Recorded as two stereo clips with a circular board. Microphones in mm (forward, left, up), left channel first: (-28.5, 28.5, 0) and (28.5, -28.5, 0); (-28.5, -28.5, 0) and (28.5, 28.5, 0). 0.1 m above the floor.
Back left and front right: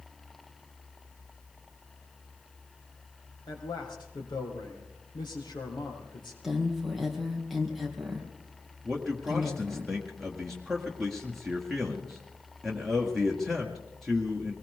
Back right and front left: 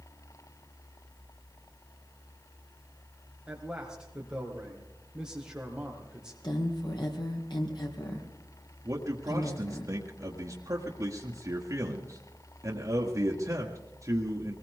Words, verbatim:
At last the bell rang. Missus Charmant had done forever and ever. What do Protestants think of these perfectly sincere feelings, and of the attempt to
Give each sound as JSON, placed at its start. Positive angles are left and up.
{"t": 3.5, "sound": "a man speaking", "azimuth_deg": 125, "distance_m": 3.5}
{"t": 6.4, "sound": "a woman speaking", "azimuth_deg": -135, "distance_m": 3.0}
{"t": 8.8, "sound": "a man speaking", "azimuth_deg": 50, "distance_m": 1.8}